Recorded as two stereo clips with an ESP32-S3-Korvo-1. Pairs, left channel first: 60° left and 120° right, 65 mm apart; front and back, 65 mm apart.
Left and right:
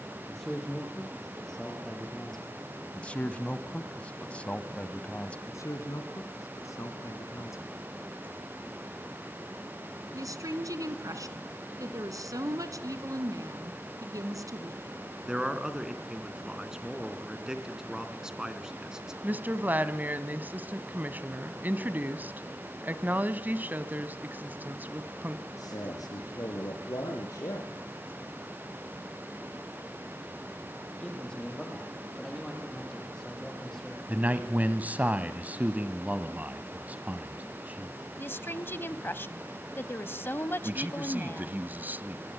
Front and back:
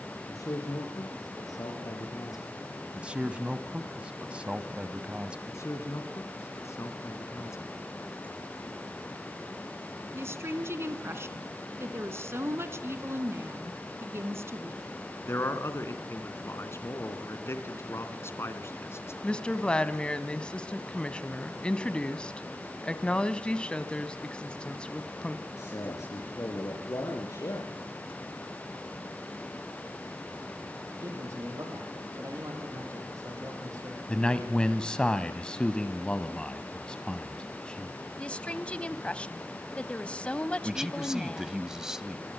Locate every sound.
0.3 s a man speaking: 25° right, 6 m; by 2.6 s 20° right, 5 m
2.9 s a man speaking: 120° left, 1.8 m
5.5 s a man speaking: 35° left, 3 m
10.1 s a woman speaking: 135° right, 3 m
15.3 s a man speaking: 40° right, 3 m
19.2 s a woman speaking: 70° right, 1.5 m
25.6 s a man speaking: 35° left, 4.5 m
30.9 s a man speaking: 140° left, 9 m
34.1 s a man speaking: 70° right, 1.4 m
38.2 s a woman speaking: 55° left, 1.1 m
40.6 s a man speaking: 105° right, 1.0 m